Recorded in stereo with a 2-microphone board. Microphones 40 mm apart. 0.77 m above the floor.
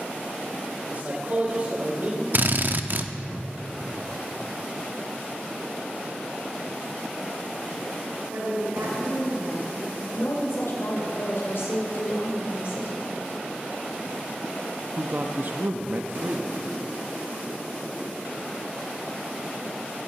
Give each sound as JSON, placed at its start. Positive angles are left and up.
{"t": 0.8, "sound": "a man speaking", "side_deg": -40, "distance_m": 3.0}
{"t": 2.3, "sound": "a drill", "side_deg": -55, "distance_m": 0.8}
{"t": 8.3, "sound": "a woman speaking", "side_deg": -85, "distance_m": 6.0}
{"t": 10.1, "sound": "a woman speaking", "side_deg": 70, "distance_m": 2.5}
{"t": 15.0, "sound": "a woman speaking", "side_deg": -50, "distance_m": 0.7}